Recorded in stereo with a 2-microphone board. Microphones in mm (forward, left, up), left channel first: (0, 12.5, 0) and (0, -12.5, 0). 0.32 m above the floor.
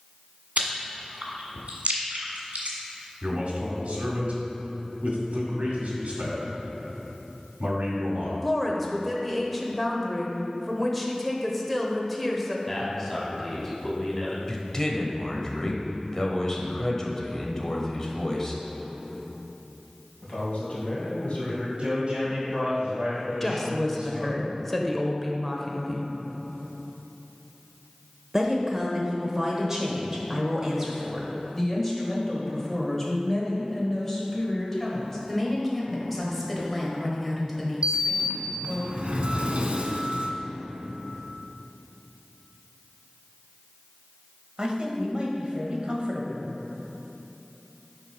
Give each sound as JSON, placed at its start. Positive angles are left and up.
{"t": 0.6, "sound": "chewing", "side_deg": -70, "distance_m": 1.6}
{"t": 3.2, "sound": "a man speaking", "side_deg": -55, "distance_m": 1.9}
{"t": 8.4, "sound": "a woman speaking", "side_deg": 5, "distance_m": 1.0}
{"t": 12.7, "sound": "a man speaking", "side_deg": 15, "distance_m": 2.0}
{"t": 14.5, "sound": "a man speaking", "side_deg": 25, "distance_m": 1.1}
{"t": 20.2, "sound": "a man speaking", "side_deg": 60, "distance_m": 2.5}
{"t": 21.8, "sound": "a man speaking", "side_deg": -50, "distance_m": 2.0}
{"t": 23.4, "sound": "a woman speaking", "side_deg": 10, "distance_m": 0.9}
{"t": 28.3, "sound": "a woman speaking", "side_deg": -20, "distance_m": 1.1}
{"t": 31.5, "sound": "a woman speaking", "side_deg": 20, "distance_m": 1.5}
{"t": 35.3, "sound": "a woman speaking", "side_deg": 5, "distance_m": 1.6}
{"t": 37.8, "sound": "a sliding door", "side_deg": -50, "distance_m": 0.6}
{"t": 44.6, "sound": "a man speaking", "side_deg": -40, "distance_m": 1.2}